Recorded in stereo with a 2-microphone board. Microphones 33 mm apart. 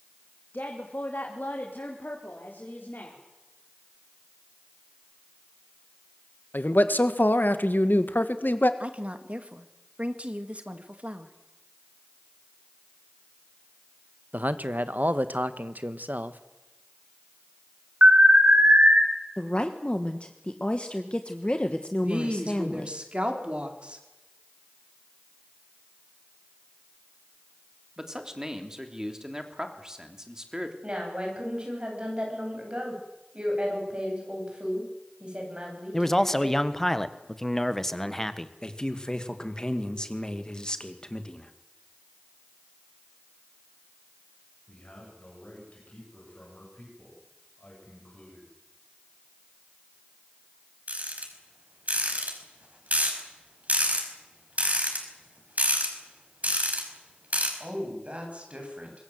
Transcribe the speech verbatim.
Dead before that blood had turned purple as it is now. I even went so far after you knew perfectly well. I cannot, therefore, bring to you this wonderful flower. The hunter had all the talking to himself. The right moment, the oyster gets rid of its numerous These family. These were their scalp locks. But such names are used in their proper sense in spirit. Now, why couldn't you have done that long ago? You addle-pated old fool, he said mildly. There was also a young pilot, looking nervous and unhappy. A few faithful companions he made his escape to Medina. We have no right to keep her from her people, I concluded. Oh, that's different.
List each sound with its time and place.
0.5 s a woman speaking: 85° left, 3 m; by 3.2 s 80° left, 5.5 m
6.5 s a man speaking: 80° left, 1.6 m
8.8 s a woman speaking: 45° right (ahead or behind), 2.5 m
14.3 s a man speaking: 65° right (ahead or behind), 1.5 m
18.0 s an alarm: 50° right (ahead or behind), 4 m
19.4 s a woman speaking: 35° left (ahead or behind), 1.4 m
22.0 s a woman speaking: 35° right (ahead or behind), 4.5 m
28.0 s a man speaking: 15° right (ahead or behind), 3 m
30.8 s a woman speaking: 35° right (ahead or behind), 10 m
35.9 s a man speaking: 10° left (ahead or behind), 1.5 m
38.6 s a man speaking: 25° left (ahead or behind), 2.5 m
44.7 s a man speaking: 45° left (ahead or behind), 10 m
50.9 s a rattle: 50° right (ahead or behind), 5.5 m
57.6 s a woman speaking: 40° right (ahead or behind), 9 m